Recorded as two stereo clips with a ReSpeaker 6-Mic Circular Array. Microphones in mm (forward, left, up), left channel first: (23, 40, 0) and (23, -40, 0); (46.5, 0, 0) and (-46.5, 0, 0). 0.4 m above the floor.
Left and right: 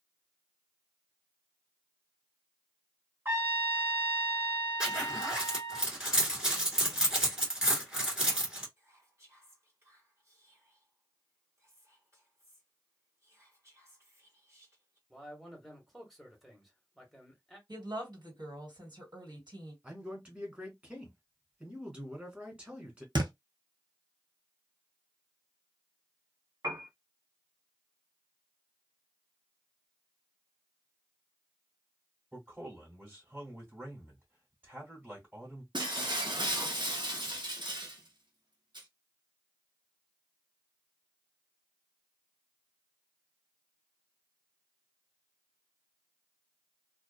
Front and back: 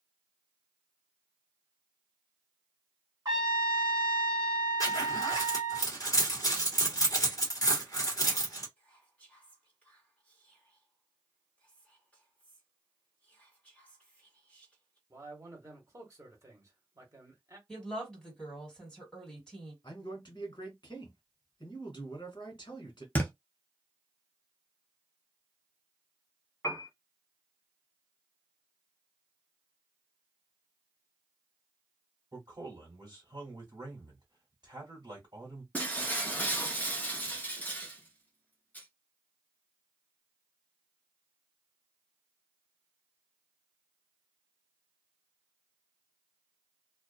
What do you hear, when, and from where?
3.2 s a trumpet: 145° right, 1.6 m
4.8 s a zipper: 15° right, 1.7 m
8.8 s whispering: 65° right, 1.6 m
15.1 s a man speaking: 175° left, 1.2 m
17.7 s a woman speaking: 80° right, 2 m
19.8 s a man speaking: 20° right, 1.5 m
23.1 s a thud: 70° right, 0.8 m
26.6 s a piano: 50° right, 0.8 m
32.3 s a man speaking: 150° right, 1.4 m
35.7 s breaking glass: 70° right, 1.1 m